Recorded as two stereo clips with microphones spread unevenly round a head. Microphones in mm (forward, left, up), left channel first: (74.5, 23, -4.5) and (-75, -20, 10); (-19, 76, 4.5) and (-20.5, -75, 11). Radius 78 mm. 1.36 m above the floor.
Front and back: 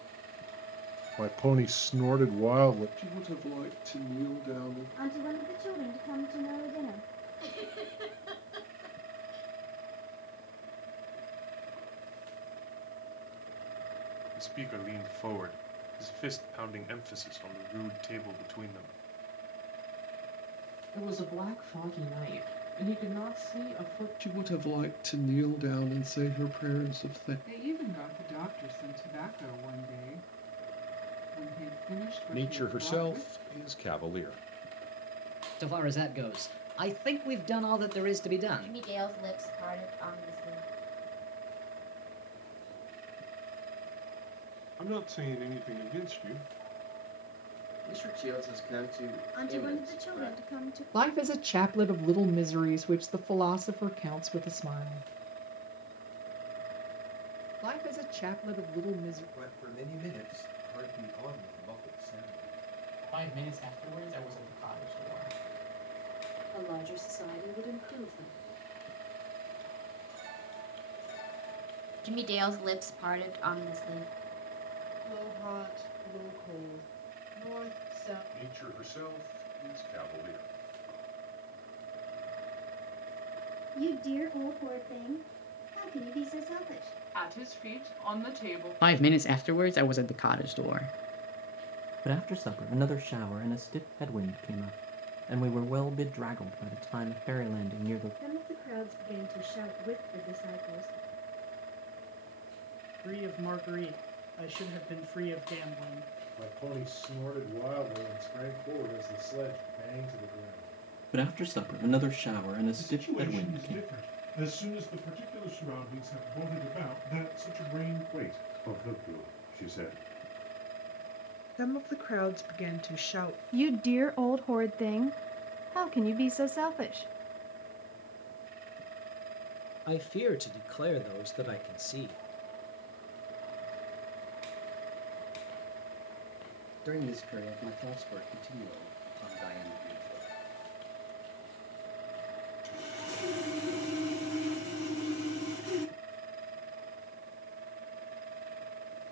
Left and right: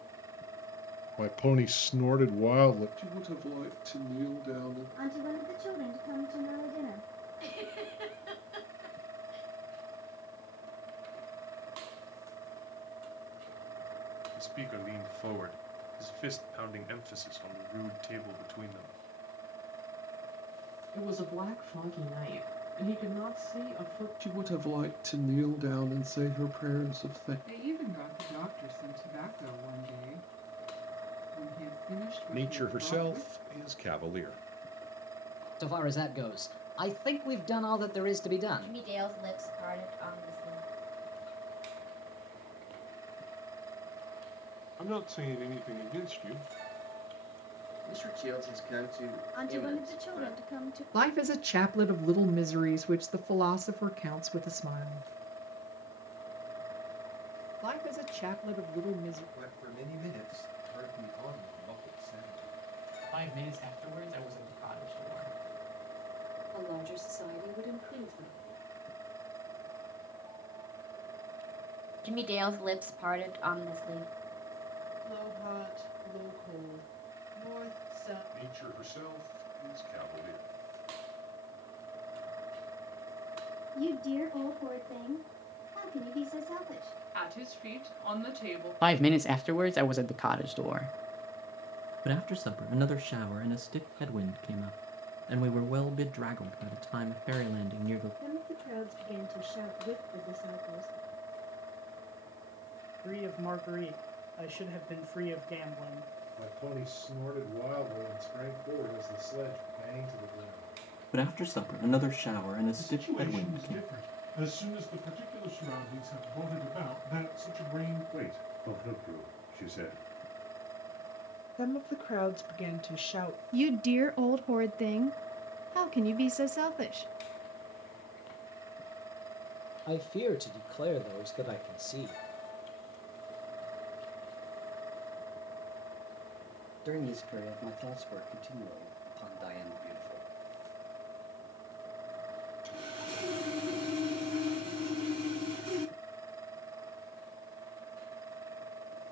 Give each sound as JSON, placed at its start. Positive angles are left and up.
{"t": 1.2, "sound": "a man speaking", "azimuth_deg": 125, "distance_m": 0.5}
{"t": 3.0, "sound": "a woman speaking", "azimuth_deg": -60, "distance_m": 2.0}
{"t": 5.0, "sound": "a woman speaking", "azimuth_deg": -60, "distance_m": 1.3}
{"t": 7.4, "sound": "a giggle", "azimuth_deg": -95, "distance_m": 4.0}
{"t": 14.4, "sound": "a man speaking", "azimuth_deg": -75, "distance_m": 1.2}
{"t": 20.9, "sound": "a woman speaking", "azimuth_deg": -50, "distance_m": 4.5}
{"t": 24.2, "sound": "a woman speaking", "azimuth_deg": -15, "distance_m": 0.9}
{"t": 27.5, "sound": "a woman speaking", "azimuth_deg": -65, "distance_m": 6.5}
{"t": 32.3, "sound": "a man speaking", "azimuth_deg": -45, "distance_m": 0.6}
{"t": 35.6, "sound": "a man speaking", "azimuth_deg": 155, "distance_m": 0.8}
{"t": 38.6, "sound": "a woman speaking", "azimuth_deg": -45, "distance_m": 6.0}
{"t": 44.8, "sound": "a man speaking", "azimuth_deg": -175, "distance_m": 1.1}
{"t": 47.9, "sound": "a man speaking", "azimuth_deg": -110, "distance_m": 2.0}
{"t": 49.3, "sound": "a woman speaking", "azimuth_deg": 5, "distance_m": 1.1}
{"t": 50.9, "sound": "a woman speaking", "azimuth_deg": -105, "distance_m": 0.9}
{"t": 57.6, "sound": "a woman speaking", "azimuth_deg": -135, "distance_m": 0.8}
{"t": 59.4, "sound": "a man speaking", "azimuth_deg": -60, "distance_m": 4.0}
{"t": 63.1, "sound": "a man speaking", "azimuth_deg": -105, "distance_m": 4.0}
{"t": 66.5, "sound": "a woman speaking", "azimuth_deg": -55, "distance_m": 3.5}
{"t": 72.0, "sound": "a woman speaking", "azimuth_deg": -170, "distance_m": 1.0}
{"t": 75.0, "sound": "a woman speaking", "azimuth_deg": -95, "distance_m": 4.0}
{"t": 78.3, "sound": "a man speaking", "azimuth_deg": -65, "distance_m": 3.5}
{"t": 83.7, "sound": "a woman speaking", "azimuth_deg": -25, "distance_m": 5.5}
{"t": 87.1, "sound": "a woman speaking", "azimuth_deg": -60, "distance_m": 6.0}
{"t": 88.8, "sound": "a man speaking", "azimuth_deg": 0, "distance_m": 0.6}
{"t": 92.0, "sound": "a man speaking", "azimuth_deg": -85, "distance_m": 0.5}
{"t": 98.2, "sound": "a woman speaking", "azimuth_deg": -145, "distance_m": 3.0}
{"t": 103.0, "sound": "a man speaking", "azimuth_deg": -165, "distance_m": 1.5}
{"t": 106.4, "sound": "a man speaking", "azimuth_deg": -90, "distance_m": 2.5}
{"t": 111.1, "sound": "a man speaking", "azimuth_deg": 160, "distance_m": 0.8}
{"t": 112.8, "sound": "a man speaking", "azimuth_deg": -30, "distance_m": 3.5}
{"t": 118.1, "sound": "a man speaking", "azimuth_deg": -55, "distance_m": 2.5}
{"t": 121.6, "sound": "a woman speaking", "azimuth_deg": 35, "distance_m": 0.8}
{"t": 123.5, "sound": "a woman speaking", "azimuth_deg": -80, "distance_m": 0.5}
{"t": 129.9, "sound": "a man speaking", "azimuth_deg": 25, "distance_m": 0.7}
{"t": 136.8, "sound": "a man speaking", "azimuth_deg": -140, "distance_m": 1.3}
{"t": 142.6, "sound": "sawing", "azimuth_deg": -35, "distance_m": 5.5}